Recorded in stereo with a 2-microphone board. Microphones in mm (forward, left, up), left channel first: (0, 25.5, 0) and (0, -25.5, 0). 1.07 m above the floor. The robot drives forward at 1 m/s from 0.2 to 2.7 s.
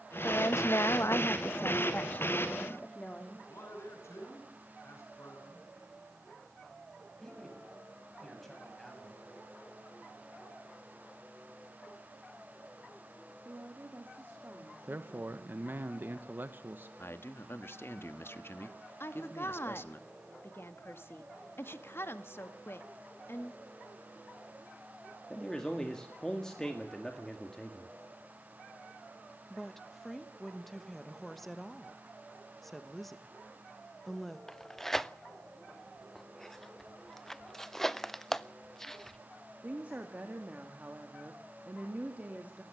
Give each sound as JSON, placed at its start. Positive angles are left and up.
{"t": 0.2, "sound": "a woman speaking", "side_deg": 60, "distance_m": 1.1}
{"t": 3.5, "sound": "a man speaking", "side_deg": 60, "distance_m": 9.0}
{"t": 7.2, "sound": "a man speaking", "side_deg": 5, "distance_m": 8.0}
{"t": 13.4, "sound": "a woman speaking", "side_deg": -40, "distance_m": 3.0}
{"t": 14.9, "sound": "a man speaking", "side_deg": -40, "distance_m": 1.1}
{"t": 17.0, "sound": "a man speaking", "side_deg": 50, "distance_m": 1.4}
{"t": 19.0, "sound": "a woman speaking", "side_deg": 50, "distance_m": 1.5}
{"t": 25.3, "sound": "a man speaking", "side_deg": 10, "distance_m": 1.9}
{"t": 29.5, "sound": "a woman speaking", "side_deg": 5, "distance_m": 1.2}
{"t": 34.5, "sound": "tearing paper", "side_deg": 10, "distance_m": 0.6}
{"t": 39.6, "sound": "a woman speaking", "side_deg": -30, "distance_m": 2.0}